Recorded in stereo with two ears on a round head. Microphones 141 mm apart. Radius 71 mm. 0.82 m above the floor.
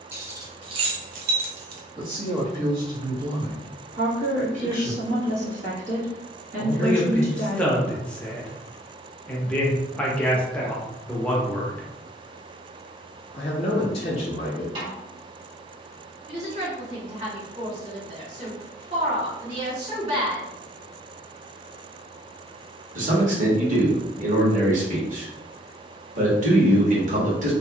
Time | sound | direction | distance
0.1 | keys jangling | 15° right (ahead or behind) | 0.8 m
2.0 | a man speaking | 30° right (ahead or behind) | 1.1 m
3.9 | a woman speaking | 45° right (ahead or behind) | 1.3 m
6.6 | a man speaking | 10° left (ahead or behind) | 0.7 m
13.3 | a man speaking | 40° left (ahead or behind) | 0.5 m
14.8 | a snare drum | 35° right (ahead or behind) | 1.5 m
16.3 | a woman speaking | 45° right (ahead or behind) | 2.0 m
22.9 | a man speaking | 50° right (ahead or behind) | 1.2 m